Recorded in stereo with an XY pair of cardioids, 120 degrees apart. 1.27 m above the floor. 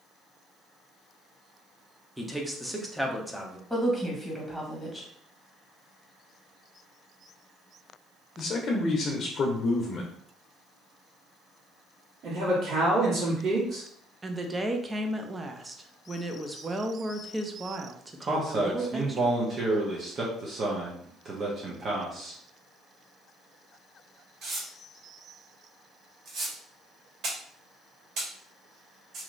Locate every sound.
2.2 s a man speaking: 5° right, 1.0 m
3.7 s a woman speaking: 5° right, 2 m
8.4 s a man speaking: 45° left, 0.8 m
12.2 s a man speaking: 65° right, 1.9 m
14.2 s a woman speaking: 15° right, 0.7 m
18.2 s a man speaking: 40° right, 1.1 m
24.4 s tearing paper: 65° right, 2.5 m